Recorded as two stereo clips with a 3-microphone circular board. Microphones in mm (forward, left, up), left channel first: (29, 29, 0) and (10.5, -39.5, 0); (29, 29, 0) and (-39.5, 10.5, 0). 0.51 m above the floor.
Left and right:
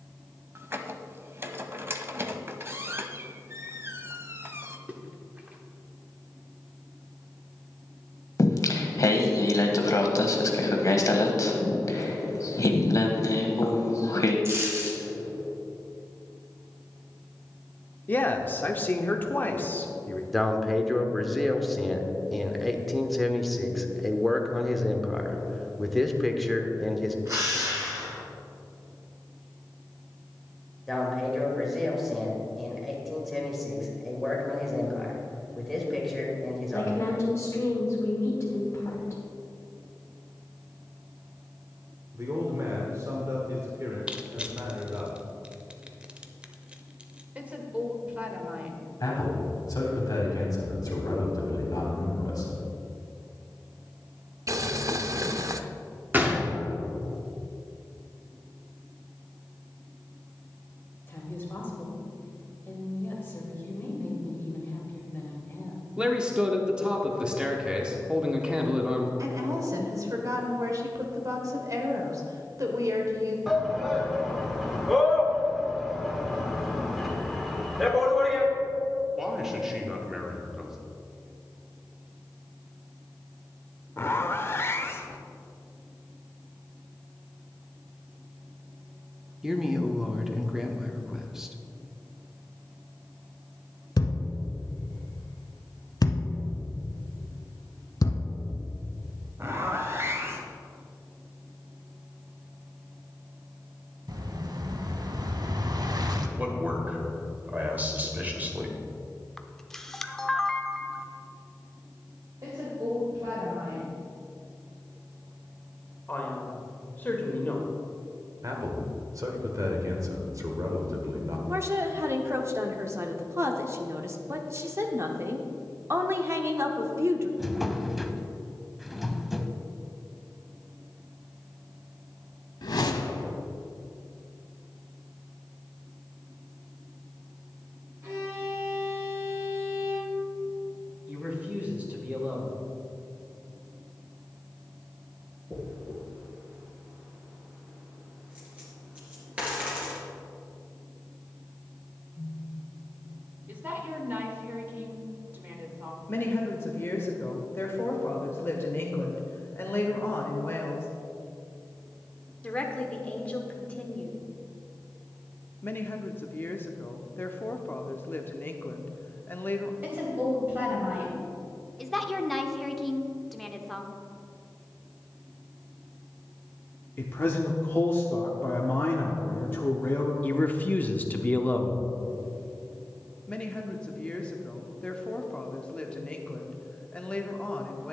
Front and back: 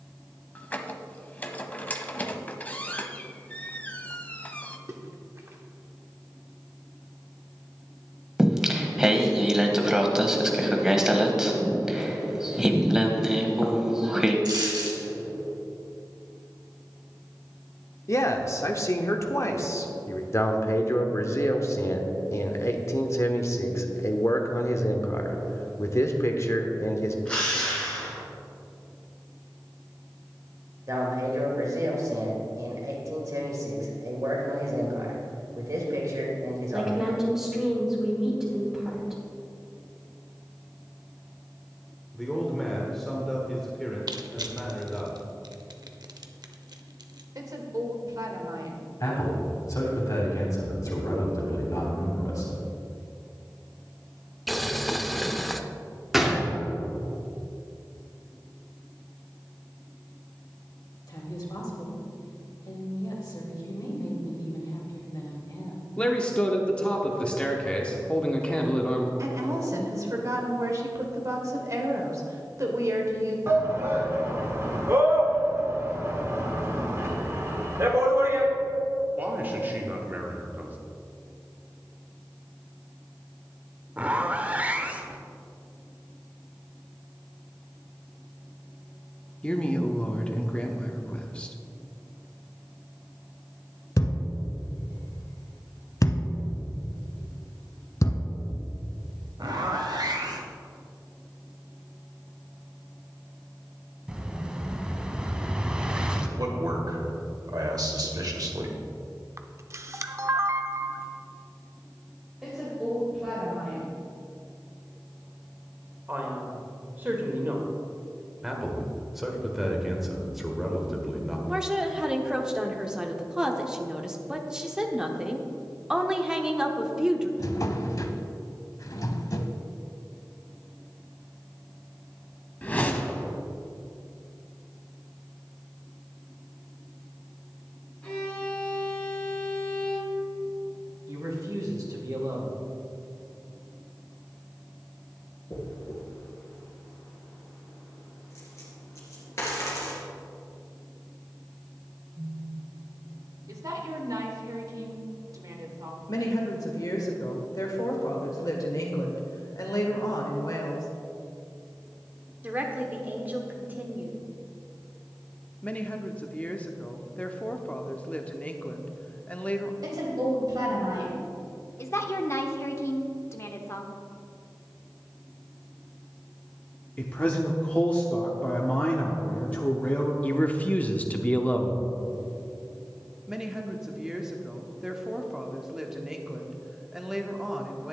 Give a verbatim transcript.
Hej, jag gillar inte att prata så jag ska sjunga istället. Himlen är oskild. Yes, I've seen her twice. Dom Pedro Brazil sent in eighteen seventy-six a work on his empire with his picture and his... Dom Pedro Brazil sent in eighteen seventy-six a work on his empire with his picture and his... Like mountain streams we meet and part. The old man summed up his appearance and manner thus. It's an old plan of mine. Happily, such pathetic incidents are relatively not numerous. Happy as possible. And yet, sir, you may make me even happier than I am. Larry stood at the top of the staircase, holding a candle at arm's... And Allison has forgotten where she put the box of arrows that we are to use... Why should she not marry her cousin? Hear me, O Lord, and grant my request. What work? I asked suspiciously. It's an old plan of mine. I, uh, certainly no. Happily, such pathetic incidents are relatively not... Marcia had encroached on her side of the closet, she noticed, but she said nothing, only hanging up a few... He refuses to be alone. Is that your knife, Harry King? Demanded Saul. Many hundreds of years ago, their forefathers lived in England, and later on in Wales. Directly the angel continued. Many hundreds of years ago, their forefathers lived in England, and later... It's an old plan of mine. Is that your knife, Harry King? Demanded Saul. A present of coal stock by a mine operator to a railroad... He refuses to be alone. Many hundreds of years ago, their forefathers lived in England, and later on in Wales.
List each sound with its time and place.
0.6 s a squeak: 50° right, 0.6 m
4.9 s a splash: 155° right, 1.2 m
8.4 s singing: 115° left, 1.1 m
14.4 s a dropped coin: 155° right, 2.5 m
18.1 s a man speaking: 25° left, 0.9 m
20.3 s a man speaking: 15° right, 1.0 m
27.2 s a drill: 60° right, 4 m
30.9 s a man speaking: 165° left, 2.5 m
36.7 s a woman speaking: 115° left, 1.4 m
42.1 s a man speaking: 70° right, 1.3 m
44.1 s crushing: straight behind, 0.7 m
47.4 s a woman speaking: 170° right, 1.4 m
49.0 s a man speaking: 45° left, 3 m
54.5 s boiling: 75° right, 0.5 m
56.1 s a gunshot: 80° right, 1.5 m
61.1 s a woman speaking: 20° left, 2.5 m
66.0 s a man speaking: 40° right, 1.0 m
69.2 s a woman speaking: 135° right, 1.5 m
73.5 s a shout: 165° left, 1.6 m
79.2 s a man speaking: 175° left, 1.2 m
84.0 s a zipper: 125° left, 0.6 m
89.4 s a man speaking: 30° right, 0.9 m
94.0 s a thud: 50° left, 1.0 m
99.4 s a zipper: 155° right, 1.0 m
104.1 s an explosion: 90° right, 0.8 m
106.4 s a man speaking: 165° right, 1.6 m
109.4 s a camera shutter: 160° left, 0.5 m
112.4 s a woman speaking: 80° right, 2.5 m
116.1 s a man speaking: 135° left, 1.6 m
118.4 s a man speaking: 80° right, 1.4 m
121.5 s a woman speaking: 90° right, 0.9 m
127.4 s a drawer: 15° right, 0.7 m
132.6 s a whoosh: 80° left, 0.8 m
138.0 s a violin: 55° right, 3.5 m
141.1 s a man speaking: 170° right, 2.5 m
145.5 s a dropped coin: 35° right, 3 m
152.2 s a phone buzzing: 165° left, 1.5 m
153.5 s a woman speaking: 160° right, 1.6 m
156.1 s a woman speaking: 25° left, 1.7 m
162.4 s a woman speaking: 140° left, 1.3 m
165.6 s a woman speaking: 65° left, 0.8 m
169.8 s a woman speaking: 165° right, 3 m
171.8 s a woman speaking: 15° right, 0.9 m
177.0 s a man speaking: 60° left, 0.9 m
180.2 s a man speaking: 50° left, 0.7 m
183.3 s a woman speaking: 125° left, 0.9 m